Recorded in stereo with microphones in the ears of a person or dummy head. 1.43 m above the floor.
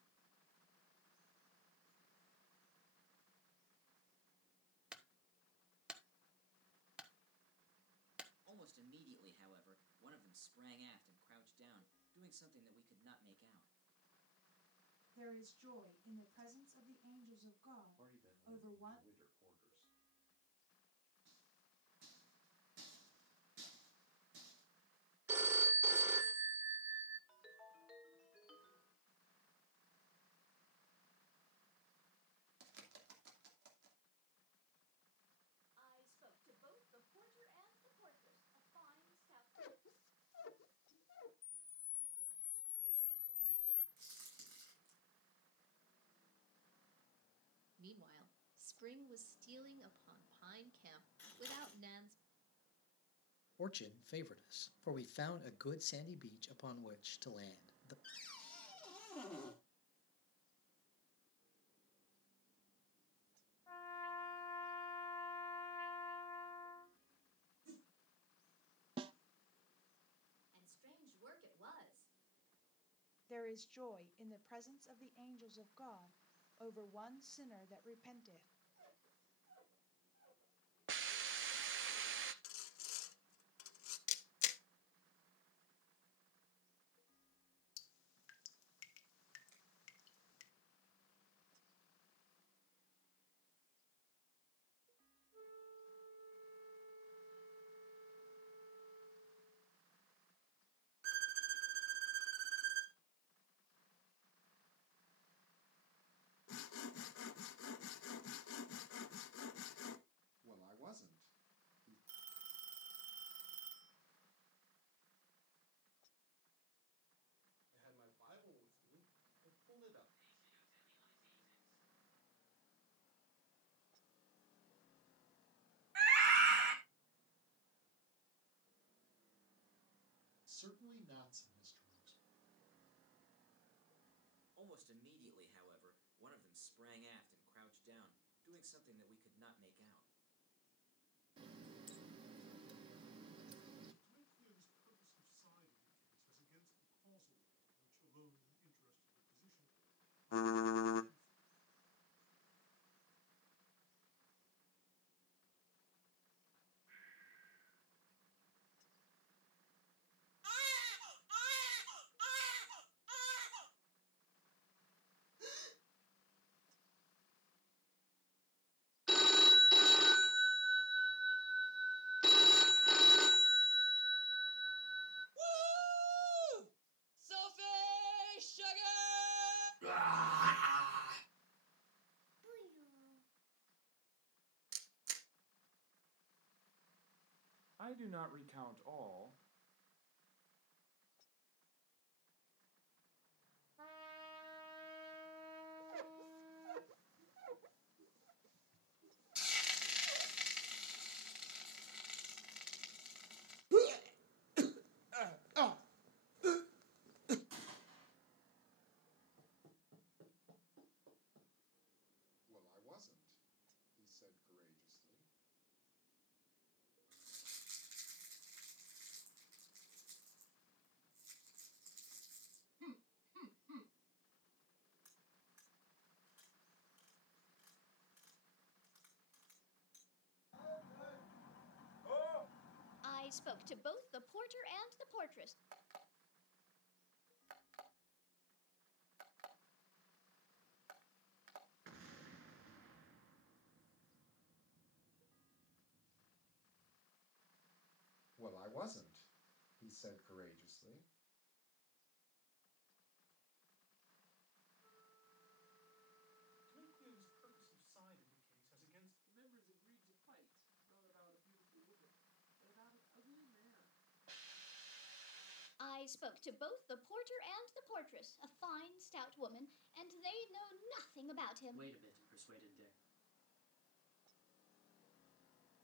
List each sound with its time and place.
4.9 s a clunk: 5° right (ahead or behind), 1.0 m
8.5 s a man speaking: 55° right (ahead or behind), 2.0 m
15.2 s a woman speaking: 85° right, 9.5 m
18.0 s a man speaking: 40° right (ahead or behind), 3 m
21.2 s a rattle: 65° right (ahead or behind), 8 m
25.3 s a phone ringing: 10° right (ahead or behind), 0.8 m
27.3 s a ringtone: centre (ahead or behind), 2.5 m
32.6 s a bird: 55° right (ahead or behind), 2.5 m
35.8 s a woman speaking: 40° right (ahead or behind), 3.5 m
39.5 s a squeak: 65° left (ahead or behind), 1.1 m
41.4 s a camera shutter: 35° left (ahead or behind), 1.9 m
44.0 s a crack: 70° right (ahead or behind), 6.5 m
47.8 s a woman speaking: 45° right (ahead or behind), 1.6 m
51.2 s scissors: 5° left (ahead or behind), 3 m
53.6 s a man speaking: 60° left (ahead or behind), 0.9 m
58.0 s a cupboard door: 10° left (ahead or behind), 2.5 m
63.7 s a trumpet: 5° left (ahead or behind), 4 m
67.7 s a whoosh: 90° right, 9 m
69.0 s a snare drum: 25° right (ahead or behind), 0.5 m
70.5 s a woman speaking: 75° right (ahead or behind), 4.5 m
73.3 s a woman speaking: 5° left (ahead or behind), 0.8 m
78.7 s a squeak: 80° right, 7 m
80.9 s a hiss: 65° right (ahead or behind), 0.9 m
82.4 s sawing: 75° left (ahead or behind), 1.0 m
84.1 s a camera shutter: 40° left (ahead or behind), 0.6 m
87.8 s dripping: 80° left, 0.8 m
89.5 s a finger snap: 50° right (ahead or behind), 6.5 m
95.3 s a flute: 70° right (ahead or behind), 5.5 m
101.0 s a violin: 75° right (ahead or behind), 0.5 m
106.5 s sawing: 80° left, 0.8 m
110.4 s a man speaking: 50° right (ahead or behind), 1.9 m
112.1 s a phone ringing: 10° right (ahead or behind), 1.5 m
117.7 s a man speaking: 85° right, 5.5 m
120.1 s whispering: 80° right, 7 m
126.0 s a scream: 65° right (ahead or behind), 2.5 m
130.5 s a man speaking: 55° right (ahead or behind), 6.5 m
134.6 s a man speaking: 70° right (ahead or behind), 2.5 m
141.4 s a running tap: 25° right (ahead or behind), 1.3 m
144.0 s a man speaking: 65° right (ahead or behind), 9.5 m
150.3 s typing on a keyboard: 60° left (ahead or behind), 0.6 m
156.9 s breathing: 75° right (ahead or behind), 3.5 m
160.4 s a baby crying: 30° right (ahead or behind), 1.5 m
165.4 s a gasp: 55° right (ahead or behind), 6.5 m
169.1 s a phone ringing: 5° left (ahead or behind), 0.8 m
175.4 s a shout: 35° right (ahead or behind), 1.7 m
179.8 s a scream: 80° right, 10 m
182.4 s a child speaking: 60° right (ahead or behind), 1.2 m
184.7 s a camera shutter: 70° right (ahead or behind), 1.1 m
187.8 s a man speaking: 45° right (ahead or behind), 1.3 m
193.8 s a trumpet: 30° right (ahead or behind), 2.5 m
195.8 s a squeak: 60° right (ahead or behind), 0.6 m
199.3 s frying: 10° right (ahead or behind), 2 m
203.7 s a shout: 60° right (ahead or behind), 0.7 m
207.5 s a gunshot: 75° right (ahead or behind), 7 m
209.4 s footsteps: 75° right (ahead or behind), 6.5 m
212.5 s a man speaking: 20° right (ahead or behind), 3 m
217.1 s crumpling: 90° right, 8 m
222.8 s laughter: 70° right (ahead or behind), 9.5 m
225.1 s cutlery clinking: 20° right (ahead or behind), 4 m
230.5 s a shout: 60° left (ahead or behind), 1.4 m
233.0 s a woman speaking: 45° left (ahead or behind), 0.7 m
235.7 s an alarm clock: 55° right (ahead or behind), 1.7 m
241.9 s an explosion: 65° right (ahead or behind), 2.5 m
248.4 s a man speaking: 5° left (ahead or behind), 3 m
254.8 s a flute: 60° right (ahead or behind), 3.5 m
256.7 s a man speaking: 15° right (ahead or behind), 4.5 m
259.3 s a woman speaking: 80° right, 9.5 m
264.3 s a hiss: 40° right (ahead or behind), 4 m
265.8 s a woman speaking: 35° left (ahead or behind), 1.2 m
271.7 s a man speaking: 80° right, 9 m